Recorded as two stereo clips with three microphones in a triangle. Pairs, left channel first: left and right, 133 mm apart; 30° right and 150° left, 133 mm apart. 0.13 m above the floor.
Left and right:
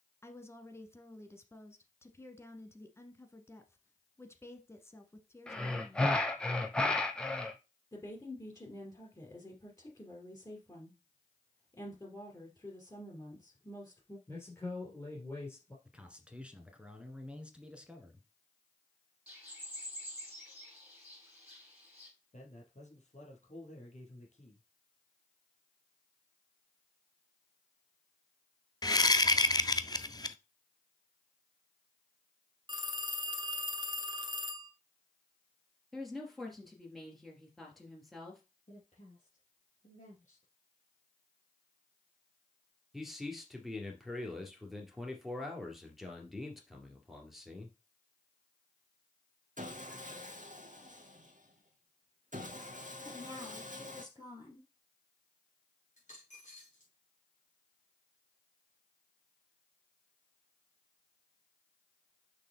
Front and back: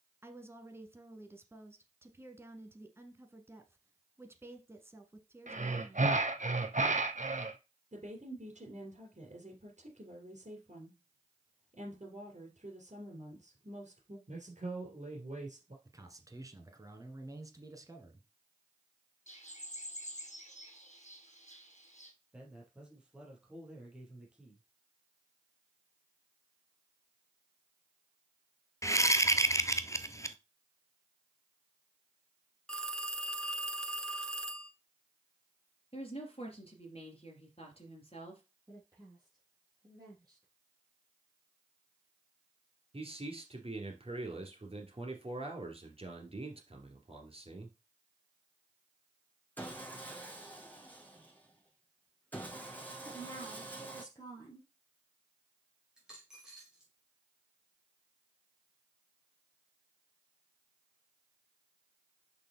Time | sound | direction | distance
0.2 | a woman speaking | 115° left | 1.2 m
5.5 | breathing | 175° left | 0.9 m
7.9 | a woman speaking | 150° left | 3.5 m
14.3 | a man speaking | 160° left | 3 m
15.8 | a man speaking | 165° right | 1.6 m
19.3 | a bird | 10° right | 3.5 m
22.3 | a man speaking | 70° left | 3 m
28.8 | a whoosh | 35° left | 0.6 m
32.7 | a phone ringing | 110° right | 1.2 m
35.9 | a woman speaking | straight ahead | 3 m
38.7 | a woman speaking | 85° left | 4 m
42.9 | a man speaking | straight behind | 2.5 m
49.6 | sawing | 105° right | 1.3 m
53.0 | a woman speaking | 35° left | 3 m
56.0 | a dropped coin | 65° left | 3.5 m